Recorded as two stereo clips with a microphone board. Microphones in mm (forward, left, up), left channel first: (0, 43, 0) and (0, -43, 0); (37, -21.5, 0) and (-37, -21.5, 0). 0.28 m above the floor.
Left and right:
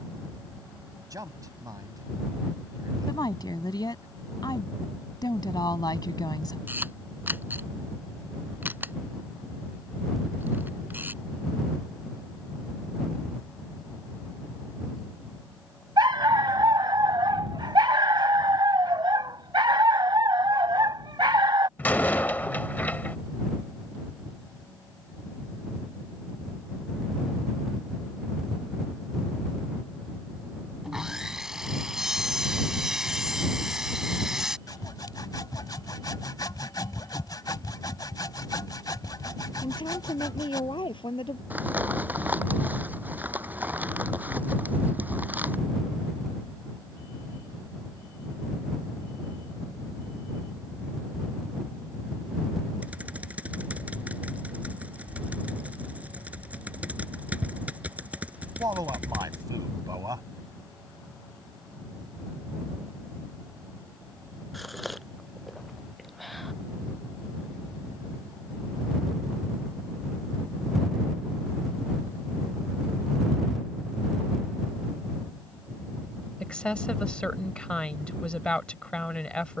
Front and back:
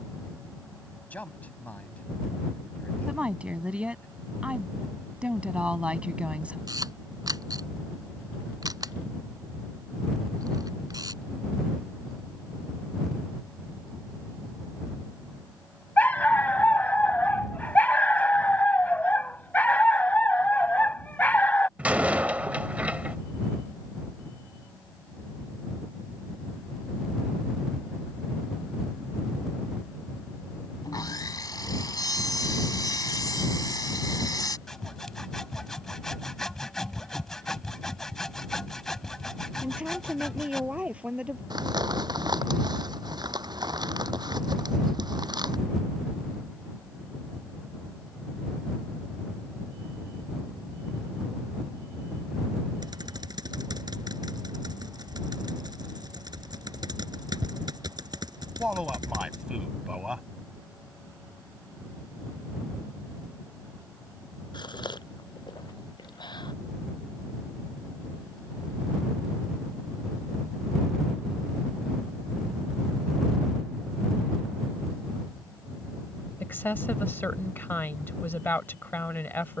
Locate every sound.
1.1 s a man speaking: 65° right
3.1 s a woman speaking: 110° left
6.7 s a camera shutter: 155° right
16.0 s a dog barking: 65° right
21.8 s a door slam: 135° left
30.8 s sawing: 5° right
34.7 s sawing: 80° left
39.6 s a woman speaking: 105° left
41.5 s crumpling: 160° right
52.8 s typing on a keyboard: 160° right
58.6 s a man speaking: 105° right
64.5 s a gasp: straight ahead
76.4 s a woman speaking: 25° left